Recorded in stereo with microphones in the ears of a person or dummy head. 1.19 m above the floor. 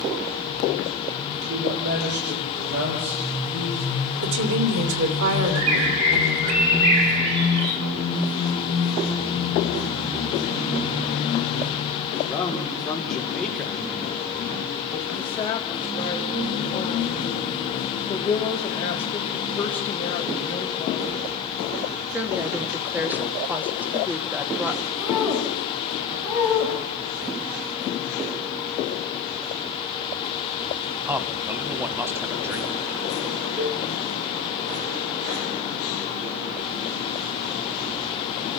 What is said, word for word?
What managed to pronounce the two Indians were firing. From, from Jamaica. That was where the willows and aspens were bursting out in the water. Certainly I didn't declare some positive food that I brought. Um, the little one must have a drink.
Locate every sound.
1.3 s a man speaking: 65° right (ahead or behind), 5 m; by 3.8 s 55° right (ahead or behind), 7 m
4.2 s a woman speaking: 75° right (ahead or behind), 3 m
5.5 s a bird: 65° right (ahead or behind), 3 m
12.2 s a man speaking: 5° left (ahead or behind), 3 m
15.2 s a woman speaking: 10° left (ahead or behind), 5 m
22.1 s a woman speaking: 10° right (ahead or behind), 2.0 m
25.0 s a woman speaking: 15° right (ahead or behind), 6 m
31.1 s a man speaking: 10° right (ahead or behind), 1.0 m
33.6 s a cowbell: 70° right (ahead or behind), 2 m